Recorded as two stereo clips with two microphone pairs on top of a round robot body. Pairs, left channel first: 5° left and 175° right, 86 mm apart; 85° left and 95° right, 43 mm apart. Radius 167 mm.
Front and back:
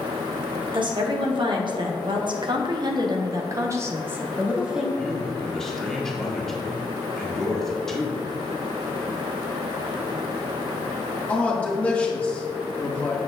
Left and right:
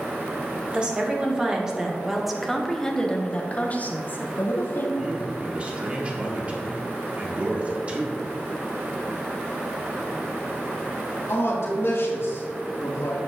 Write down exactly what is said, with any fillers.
Thus everyone finds that, while it's comprehended under that consciousness of the little thing, with a strange undertone, endureth too. Ah, delicious, replied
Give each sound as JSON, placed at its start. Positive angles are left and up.
{"t": 0.7, "sound": "a woman speaking", "azimuth_deg": -155, "distance_m": 1.9}
{"t": 5.0, "sound": "a man speaking", "azimuth_deg": -80, "distance_m": 1.8}
{"t": 11.3, "sound": "a man speaking", "azimuth_deg": 80, "distance_m": 1.6}